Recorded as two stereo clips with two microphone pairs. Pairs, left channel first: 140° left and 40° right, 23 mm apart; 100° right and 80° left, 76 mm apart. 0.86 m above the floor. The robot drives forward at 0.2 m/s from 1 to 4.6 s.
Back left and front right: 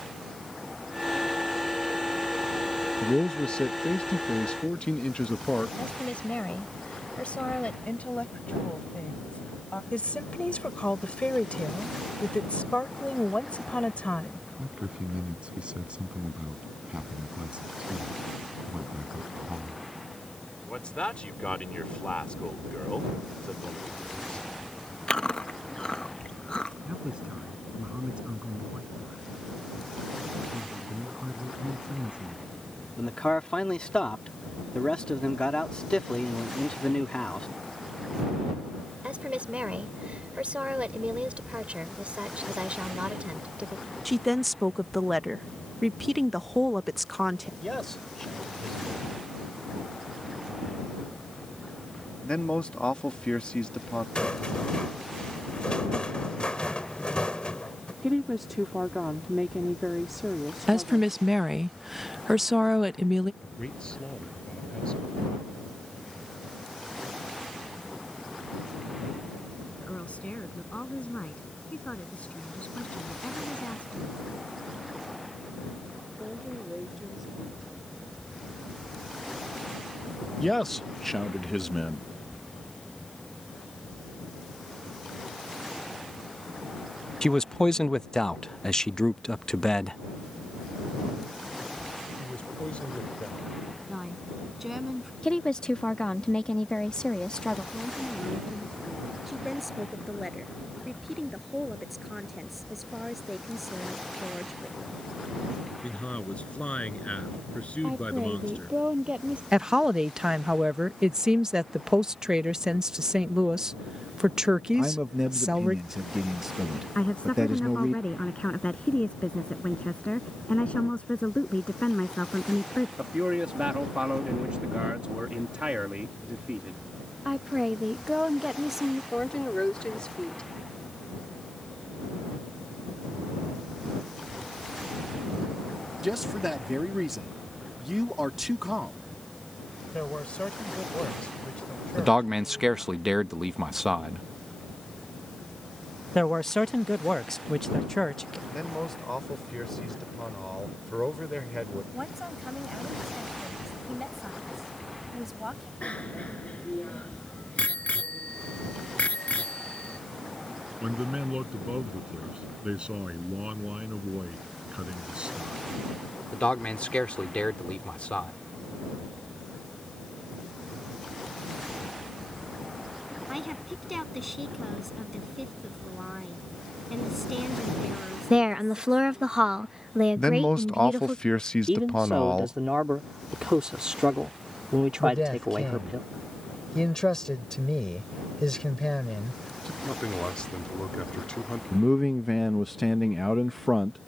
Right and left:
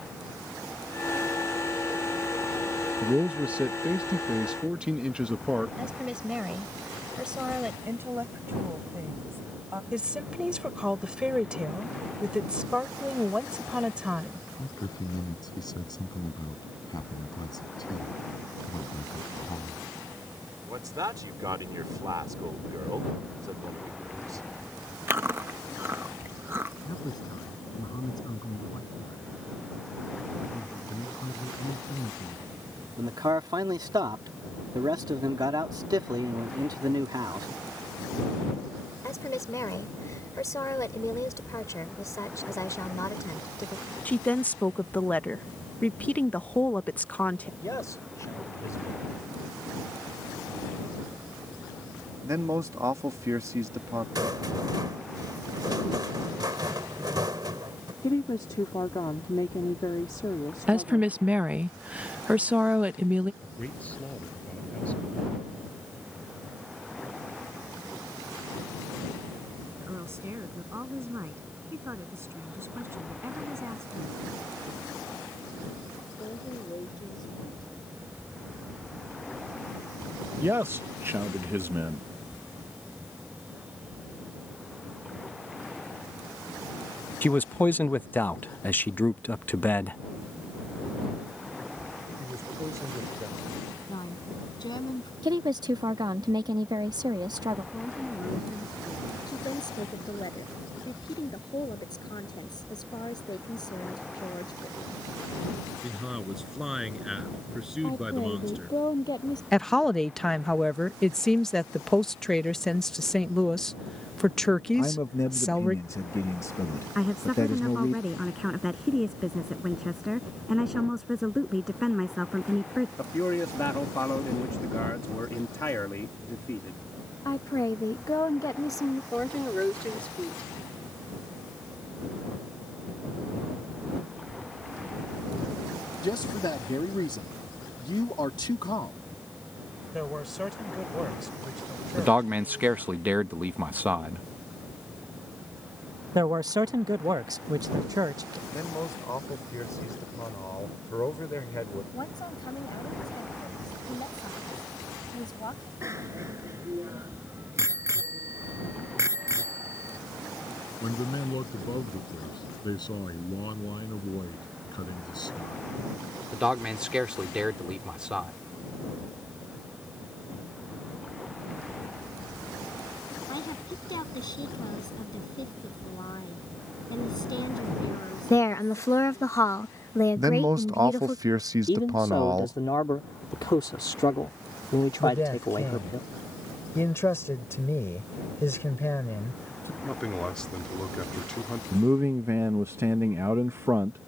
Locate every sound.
3.0 s a man speaking: 135° left; by 5.7 s 150° left
5.8 s a woman speaking: 155° left
7.9 s a woman speaking: 135° left
9.9 s a woman speaking: 155° left
14.6 s a man speaking: 75° right
20.7 s a man speaking: 110° left
25.1 s chewing: 120° left
26.9 s a man speaking: 75° right
33.0 s a man speaking: 100° left
39.0 s a woman speaking: 55° right
44.0 s a woman speaking: 115° right
47.6 s a man speaking: 145° right
52.2 s a man speaking: 115° left
54.1 s a rattle: 105° left
58.0 s a woman speaking: 125° right
60.7 s a woman speaking: 25° left
63.4 s a man speaking: 175° right
69.8 s a woman speaking: 135° left
76.2 s a woman speaking: 125° right
80.4 s a man speaking: 65° left
87.2 s a man speaking: 160° right
92.2 s a man speaking: 125° left
93.9 s a woman speaking: 115° right
95.2 s a woman speaking: 95° left
97.7 s a woman speaking: 170° left
99.3 s a woman speaking: 125° right
105.8 s a man speaking: 160° left
107.8 s a woman speaking: 75° right
109.5 s a woman speaking: 25° right
114.8 s a man speaking: 90° right
117.0 s a woman speaking: 165° left
123.0 s a man speaking: 55° right
127.2 s a woman speaking: 105° right
129.1 s a woman speaking: 175° right
136.0 s a man speaking: 115° right
139.9 s a man speaking: 165° left
142.0 s a man speaking: 20° left
146.2 s a man speaking: 70° left
148.5 s a man speaking: 145° right
151.9 s a woman speaking: 125° right
155.8 s a bicycle bell: 130° left
160.8 s a man speaking: 80° right
166.3 s a man speaking: 155° left
173.3 s a woman speaking: 125° right
178.3 s a woman speaking: 75° right
180.2 s a man speaking: 95° left
181.7 s a man speaking: 90° right
185.0 s a man speaking: 155° right
189.8 s a man speaking: straight behind
191.7 s a man speaking: 60° left